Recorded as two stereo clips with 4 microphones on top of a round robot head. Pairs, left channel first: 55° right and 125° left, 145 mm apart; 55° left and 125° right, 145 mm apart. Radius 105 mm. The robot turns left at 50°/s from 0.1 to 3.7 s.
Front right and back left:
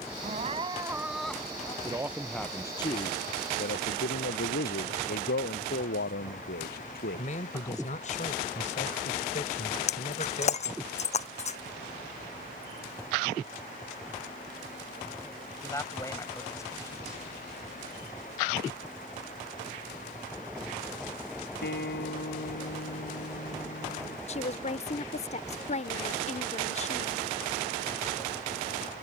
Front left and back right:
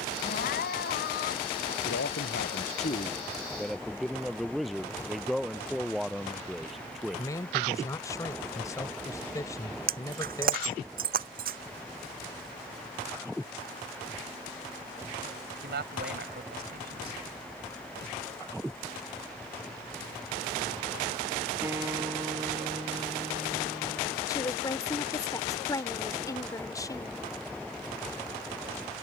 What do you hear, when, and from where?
0.2 s crying: 85° left; by 1.8 s 10° left
1.9 s a man speaking: 55° left; by 7.3 s 35° right
7.2 s a man speaking: 15° right
9.9 s breaking glass: 100° right
15.6 s a man speaking: 125° right
21.6 s a guitar: 50° right
24.3 s a woman speaking: 15° right